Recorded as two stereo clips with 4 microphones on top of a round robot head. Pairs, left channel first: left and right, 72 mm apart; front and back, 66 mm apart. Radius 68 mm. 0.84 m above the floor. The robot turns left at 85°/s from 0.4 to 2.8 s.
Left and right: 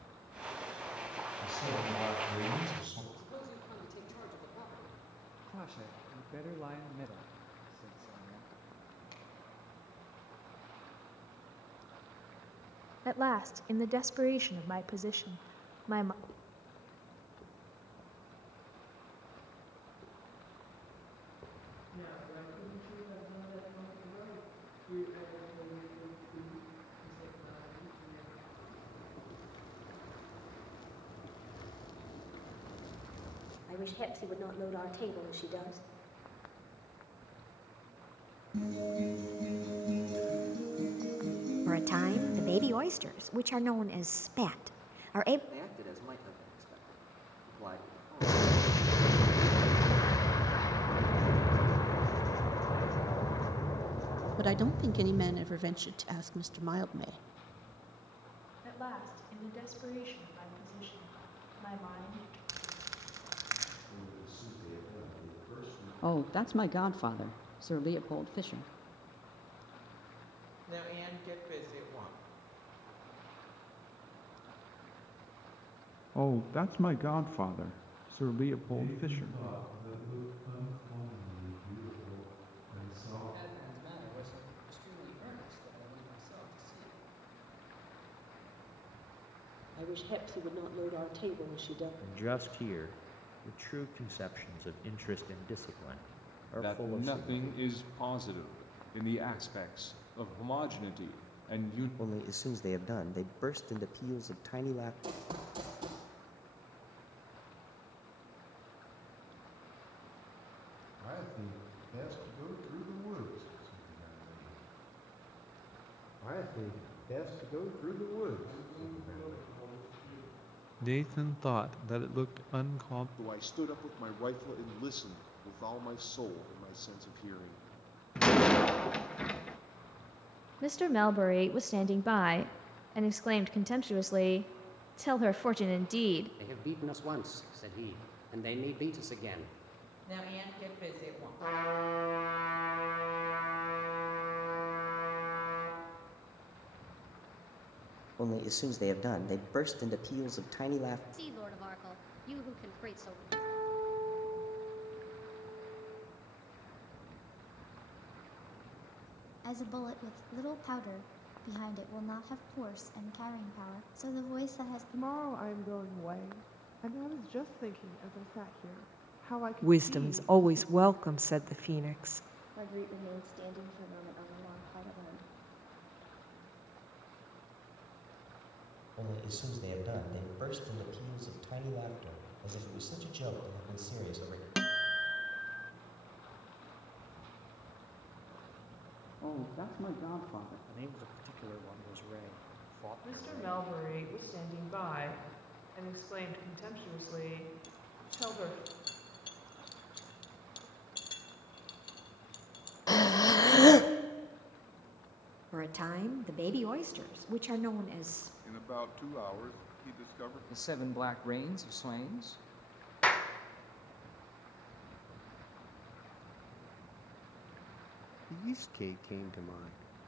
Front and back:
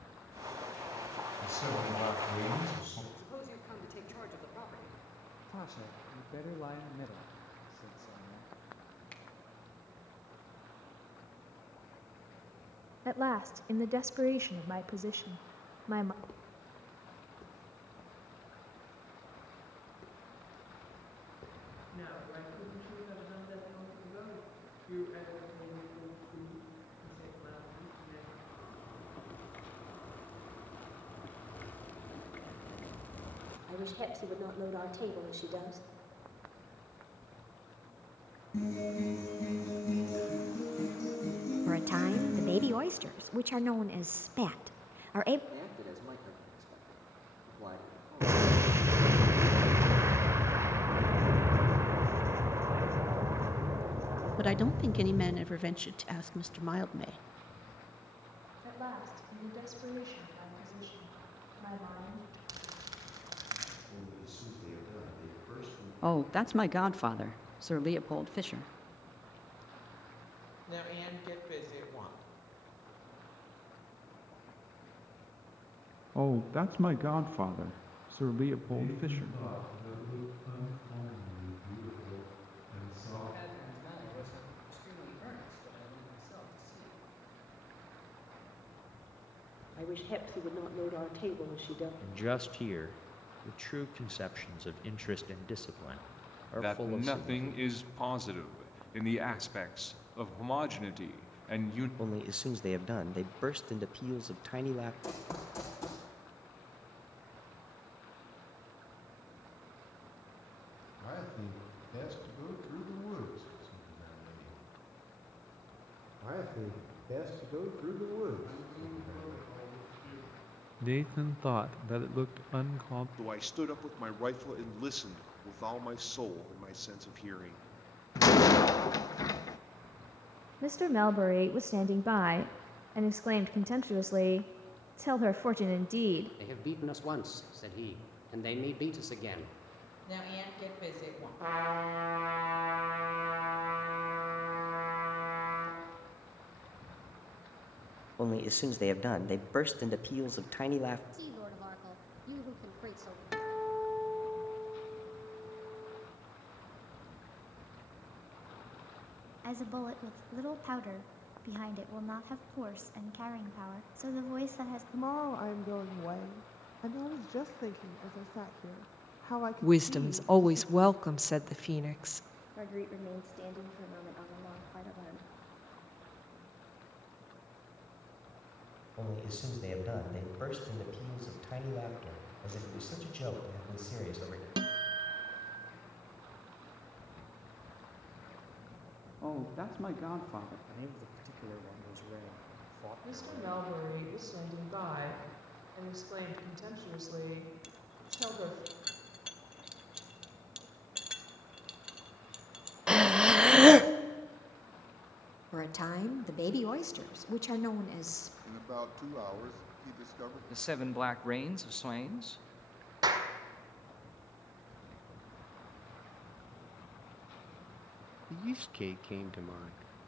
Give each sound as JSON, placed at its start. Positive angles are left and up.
{"t": 1.4, "sound": "a man speaking", "azimuth_deg": 55, "distance_m": 7.0}
{"t": 3.1, "sound": "a man speaking", "azimuth_deg": 50, "distance_m": 3.0}
{"t": 5.5, "sound": "a man speaking", "azimuth_deg": -15, "distance_m": 1.5}
{"t": 9.1, "sound": "a finger snap", "azimuth_deg": 70, "distance_m": 3.0}
{"t": 13.1, "sound": "a woman speaking", "azimuth_deg": -135, "distance_m": 0.9}
{"t": 16.2, "sound": "footsteps", "azimuth_deg": 65, "distance_m": 2.0}
{"t": 21.9, "sound": "a woman speaking", "azimuth_deg": 60, "distance_m": 9.5}
{"t": 28.5, "sound": "a zipper", "azimuth_deg": 65, "distance_m": 1.6}
{"t": 33.7, "sound": "a woman speaking", "azimuth_deg": 140, "distance_m": 3.5}
{"t": 38.5, "sound": "a guitar", "azimuth_deg": -55, "distance_m": 10.0}
{"t": 41.7, "sound": "a woman speaking", "azimuth_deg": -135, "distance_m": 0.9}
{"t": 45.5, "sound": "a man speaking", "azimuth_deg": -145, "distance_m": 2.5}
{"t": 48.2, "sound": "an explosion", "azimuth_deg": 130, "distance_m": 1.4}
{"t": 54.4, "sound": "a woman speaking", "azimuth_deg": -75, "distance_m": 0.7}
{"t": 58.6, "sound": "a woman speaking", "azimuth_deg": 150, "distance_m": 6.5}
{"t": 62.5, "sound": "crumpling", "azimuth_deg": -135, "distance_m": 2.0}
{"t": 63.9, "sound": "a man speaking", "azimuth_deg": 90, "distance_m": 7.0}
{"t": 66.0, "sound": "a man speaking", "azimuth_deg": 95, "distance_m": 1.0}
{"t": 70.7, "sound": "a woman speaking", "azimuth_deg": -35, "distance_m": 4.0}
{"t": 76.2, "sound": "a man speaking", "azimuth_deg": 135, "distance_m": 1.0}
{"t": 78.7, "sound": "a man speaking", "azimuth_deg": -55, "distance_m": 10.0}
{"t": 83.3, "sound": "a man speaking", "azimuth_deg": -60, "distance_m": 5.0}
{"t": 89.8, "sound": "a woman speaking", "azimuth_deg": -70, "distance_m": 2.5}
{"t": 92.0, "sound": "a man speaking", "azimuth_deg": 70, "distance_m": 1.0}
{"t": 96.6, "sound": "a man speaking", "azimuth_deg": 85, "distance_m": 1.7}
{"t": 102.0, "sound": "a man speaking", "azimuth_deg": 110, "distance_m": 0.9}
{"t": 105.0, "sound": "running footsteps", "azimuth_deg": -60, "distance_m": 4.0}
{"t": 111.0, "sound": "a man speaking", "azimuth_deg": -30, "distance_m": 5.0}
{"t": 116.2, "sound": "a man speaking", "azimuth_deg": 145, "distance_m": 3.0}
{"t": 118.4, "sound": "a man speaking", "azimuth_deg": 60, "distance_m": 9.5}
{"t": 120.8, "sound": "a man speaking", "azimuth_deg": 165, "distance_m": 0.7}
{"t": 123.2, "sound": "a man speaking", "azimuth_deg": 90, "distance_m": 1.5}
{"t": 128.2, "sound": "a door slam", "azimuth_deg": 10, "distance_m": 0.7}
{"t": 130.6, "sound": "a woman speaking", "azimuth_deg": -175, "distance_m": 0.8}
{"t": 136.4, "sound": "a man speaking", "azimuth_deg": -40, "distance_m": 1.8}
{"t": 140.1, "sound": "a woman speaking", "azimuth_deg": -20, "distance_m": 4.5}
{"t": 141.4, "sound": "a trumpet", "azimuth_deg": 120, "distance_m": 7.0}
{"t": 148.2, "sound": "a man speaking", "azimuth_deg": 55, "distance_m": 1.5}
{"t": 151.1, "sound": "a woman speaking", "azimuth_deg": 175, "distance_m": 1.5}
{"t": 153.3, "sound": "a guitar", "azimuth_deg": -95, "distance_m": 0.8}
{"t": 159.4, "sound": "a woman speaking", "azimuth_deg": 125, "distance_m": 1.6}
{"t": 164.9, "sound": "a woman speaking", "azimuth_deg": 15, "distance_m": 0.9}
{"t": 169.6, "sound": "a woman speaking", "azimuth_deg": -95, "distance_m": 0.6}
{"t": 172.6, "sound": "a woman speaking", "azimuth_deg": -90, "distance_m": 1.6}
{"t": 179.0, "sound": "a man speaking", "azimuth_deg": -80, "distance_m": 4.0}
{"t": 184.6, "sound": "a guitar", "azimuth_deg": -175, "distance_m": 0.6}
{"t": 189.2, "sound": "a man speaking", "azimuth_deg": 85, "distance_m": 2.5}
{"t": 190.7, "sound": "a man speaking", "azimuth_deg": -145, "distance_m": 1.9}
{"t": 193.0, "sound": "a woman speaking", "azimuth_deg": 155, "distance_m": 3.5}
{"t": 197.6, "sound": "a rattle", "azimuth_deg": 100, "distance_m": 2.0}
{"t": 202.9, "sound": "breathing", "azimuth_deg": 105, "distance_m": 1.1}
{"t": 205.5, "sound": "a woman speaking", "azimuth_deg": -30, "distance_m": 1.8}
{"t": 208.4, "sound": "a man speaking", "azimuth_deg": 150, "distance_m": 1.7}
{"t": 210.5, "sound": "a man speaking", "azimuth_deg": 75, "distance_m": 1.4}
{"t": 213.0, "sound": "a clap", "azimuth_deg": 165, "distance_m": 2.5}
{"t": 218.3, "sound": "a man speaking", "azimuth_deg": 115, "distance_m": 0.7}